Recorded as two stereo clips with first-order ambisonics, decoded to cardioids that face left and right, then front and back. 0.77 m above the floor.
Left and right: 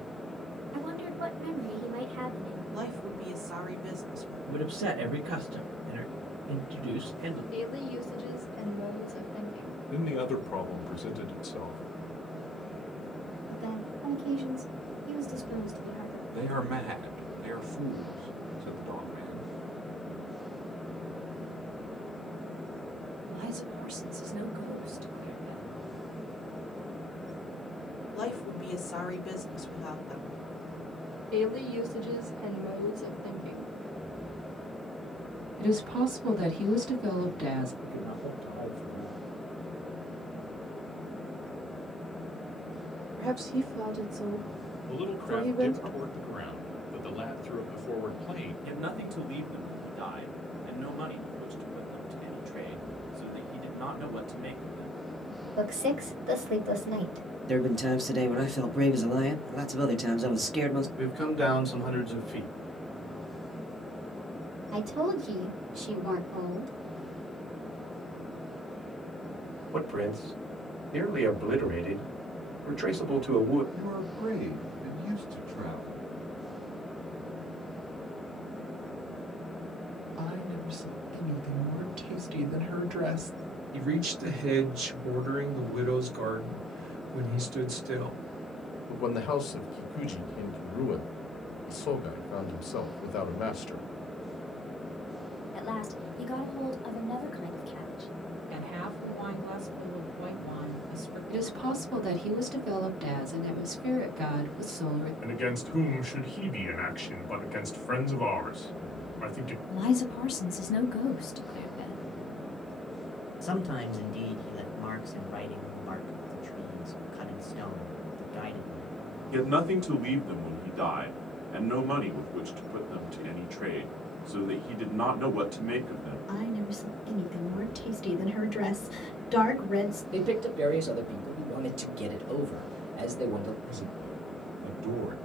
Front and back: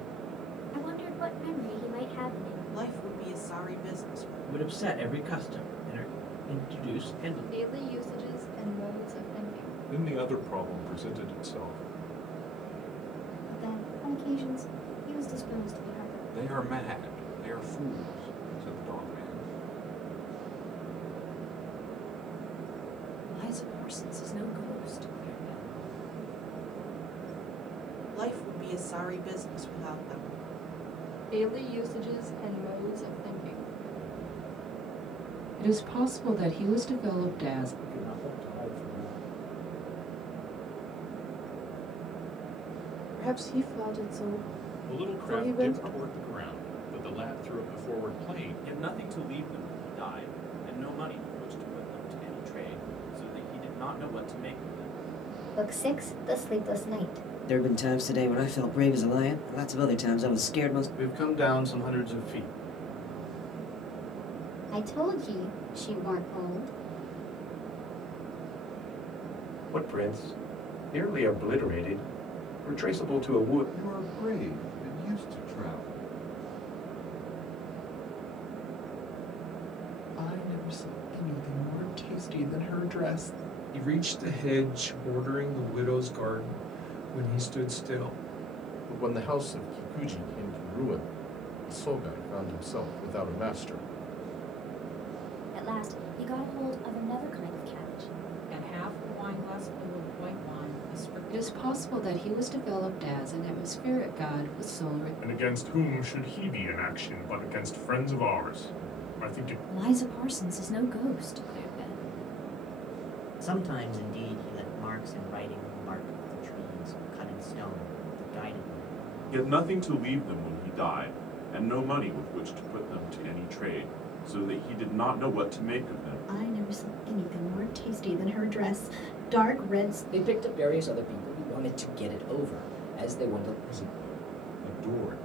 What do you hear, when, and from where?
0.7 s a woman speaking: 135° right, 1.6 m; by 2.6 s 50° right, 0.9 m
2.7 s a woman speaking: 45° right, 1.0 m
4.5 s a man speaking: 105° right, 0.8 m
7.5 s a woman speaking: 110° left, 0.8 m
9.9 s a man speaking: 95° left, 0.6 m
13.5 s a woman speaking: 105° right, 1.5 m
16.3 s a man speaking: 105° right, 0.7 m
23.3 s a woman speaking: 75° right, 1.3 m
28.1 s a woman speaking: 150° left, 0.7 m
31.3 s a woman speaking: 130° right, 1.6 m
35.6 s a woman speaking: 130° right, 1.7 m
37.8 s a man speaking: 145° right, 1.3 m
43.2 s a woman speaking: 95° right, 1.2 m
44.9 s a man speaking: 55° left, 0.5 m
48.6 s a man speaking: 105° right, 0.8 m
55.6 s a woman speaking: 100° right, 1.6 m
57.5 s a man speaking: 15° right, 0.5 m
61.0 s a man speaking: 15° right, 1.1 m
64.7 s a woman speaking: 120° right, 1.4 m
69.7 s a man speaking: 15° right, 1.2 m
73.7 s a man speaking: 70° right, 1.9 m
80.2 s a woman speaking: 60° right, 1.1 m
83.7 s a man speaking: 130° right, 1.2 m
88.9 s a man speaking: 70° left, 0.5 m
95.5 s a woman speaking: 150° left, 0.6 m
98.5 s a woman speaking: 100° right, 0.9 m
101.3 s a woman speaking: 135° right, 1.0 m
105.2 s a man speaking: 10° left, 0.7 m
109.7 s a woman speaking: 85° left, 0.7 m
113.4 s a man speaking: 40° left, 0.8 m
119.3 s a man speaking: 135° right, 1.5 m
126.3 s a woman speaking: 130° left, 0.8 m
130.1 s a man speaking: 75° right, 1.8 m
133.7 s a man speaking: 110° right, 1.2 m